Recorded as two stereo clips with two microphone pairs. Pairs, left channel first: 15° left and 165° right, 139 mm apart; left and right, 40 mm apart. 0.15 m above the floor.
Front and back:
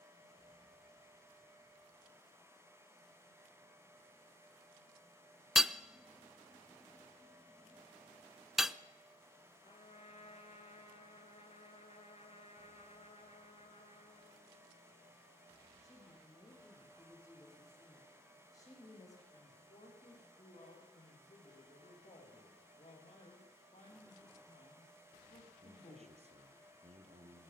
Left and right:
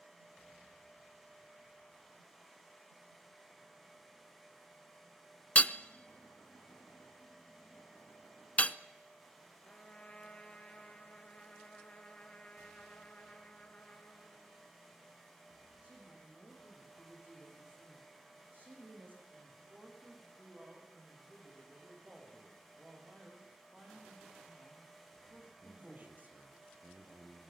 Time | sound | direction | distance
5.5 | hammering | 115° left | 0.5 m
9.6 | a trumpet | 35° left | 3 m
15.8 | a woman speaking | 50° right | 7 m
19.3 | a man speaking | 20° right | 8 m
25.6 | a man speaking | 130° right | 4.5 m